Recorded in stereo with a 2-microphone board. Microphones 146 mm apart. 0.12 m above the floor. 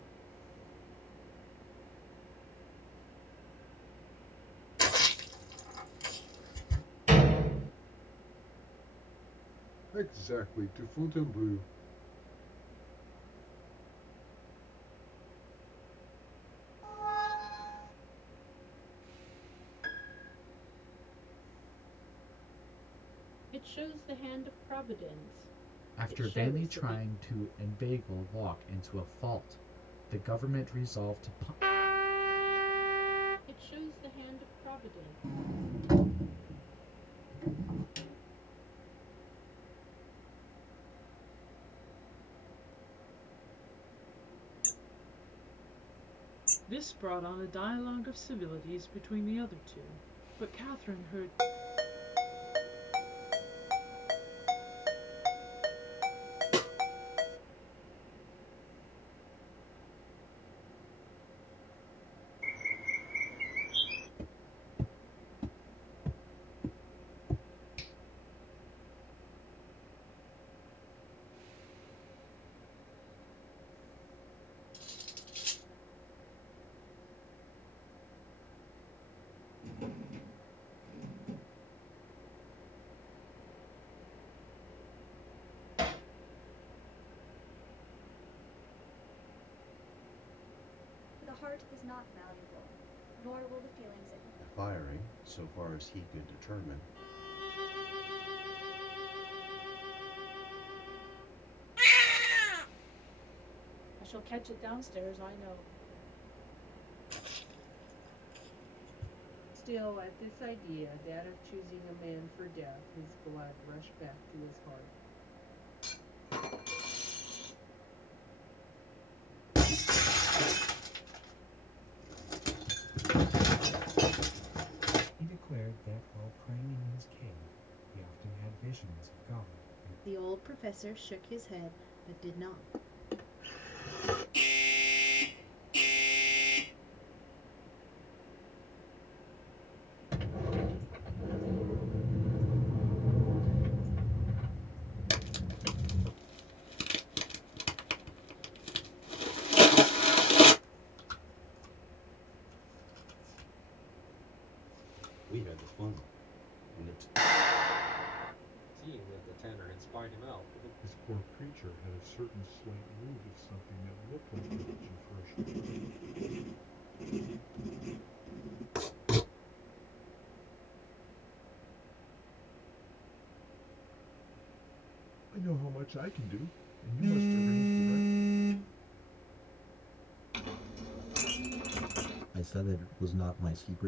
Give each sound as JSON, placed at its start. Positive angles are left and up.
{"t": 4.8, "sound": "a splash", "side_deg": 25, "distance_m": 1.4}
{"t": 7.1, "sound": "a door slam", "side_deg": -50, "distance_m": 1.6}
{"t": 9.9, "sound": "a man speaking", "side_deg": 15, "distance_m": 1.3}
{"t": 16.8, "sound": "a squeak", "side_deg": 20, "distance_m": 0.8}
{"t": 19.8, "sound": "a piano", "side_deg": 20, "distance_m": 0.8}
{"t": 23.5, "sound": "a woman speaking", "side_deg": -35, "distance_m": 2.0}
{"t": 26.0, "sound": "a man speaking", "side_deg": 20, "distance_m": 1.3}
{"t": 31.6, "sound": "a trumpet", "side_deg": -70, "distance_m": 0.5}
{"t": 33.5, "sound": "a woman speaking", "side_deg": -35, "distance_m": 1.7}
{"t": 35.2, "sound": "a sliding door", "side_deg": -20, "distance_m": 0.8}
{"t": 38.0, "sound": "a snare drum", "side_deg": 70, "distance_m": 0.8}
{"t": 44.6, "sound": "hammering", "side_deg": 35, "distance_m": 1.2}
{"t": 46.7, "sound": "a woman speaking", "side_deg": 5, "distance_m": 1.3}
{"t": 51.4, "sound": "a ringtone", "side_deg": -20, "distance_m": 0.6}
{"t": 56.5, "sound": "a snare drum", "side_deg": -25, "distance_m": 1.2}
{"t": 62.4, "sound": "a bird", "side_deg": 5, "distance_m": 0.6}
{"t": 64.2, "sound": "footsteps", "side_deg": -60, "distance_m": 1.4}
{"t": 67.8, "sound": "a finger snap", "side_deg": -15, "distance_m": 2.0}
{"t": 74.7, "sound": "cutlery clinking", "side_deg": 10, "distance_m": 1.5}
{"t": 79.6, "sound": "a drawer", "side_deg": -60, "distance_m": 1.0}
{"t": 85.8, "sound": "hammering", "side_deg": -30, "distance_m": 1.5}
{"t": 91.2, "sound": "a woman speaking", "side_deg": -5, "distance_m": 2.5}
{"t": 94.4, "sound": "a man speaking", "side_deg": 25, "distance_m": 1.6}
{"t": 97.0, "sound": "a violin", "side_deg": -5, "distance_m": 1.8}
{"t": 101.8, "sound": "a baby crying", "side_deg": 0, "distance_m": 1.7}
{"t": 104.0, "sound": "a woman speaking", "side_deg": 0, "distance_m": 2.0}
{"t": 107.1, "sound": "a splash", "side_deg": -35, "distance_m": 1.9}
{"t": 109.5, "sound": "a woman speaking", "side_deg": -15, "distance_m": 1.8}
{"t": 115.8, "sound": "a clunk", "side_deg": 35, "distance_m": 0.8}
{"t": 119.5, "sound": "breaking glass", "side_deg": 25, "distance_m": 1.0}
{"t": 125.2, "sound": "a man speaking", "side_deg": -15, "distance_m": 2.0}
{"t": 130.1, "sound": "a woman speaking", "side_deg": 5, "distance_m": 1.4}
{"t": 132.7, "sound": "a drawer", "side_deg": 15, "distance_m": 0.7}
{"t": 134.3, "sound": "an alarm", "side_deg": 35, "distance_m": 1.5}
{"t": 140.1, "sound": "a sliding door", "side_deg": -15, "distance_m": 1.9}
{"t": 145.1, "sound": "a crack", "side_deg": 40, "distance_m": 1.0}
{"t": 150.6, "sound": "chewing", "side_deg": -20, "distance_m": 1.9}
{"t": 155.3, "sound": "a man speaking", "side_deg": -15, "distance_m": 2.5}
{"t": 157.2, "sound": "a clap", "side_deg": -10, "distance_m": 2.5}
{"t": 158.8, "sound": "a man speaking", "side_deg": 10, "distance_m": 1.4}
{"t": 160.8, "sound": "a man speaking", "side_deg": 20, "distance_m": 1.7}
{"t": 164.3, "sound": "writing", "side_deg": 0, "distance_m": 1.5}
{"t": 168.8, "sound": "writing", "side_deg": -5, "distance_m": 2.0}
{"t": 175.3, "sound": "a man speaking", "side_deg": 15, "distance_m": 1.3}
{"t": 177.0, "sound": "a phone buzzing", "side_deg": -55, "distance_m": 0.9}
{"t": 180.3, "sound": "a clink", "side_deg": -45, "distance_m": 1.1}
{"t": 182.3, "sound": "a man speaking", "side_deg": 5, "distance_m": 1.3}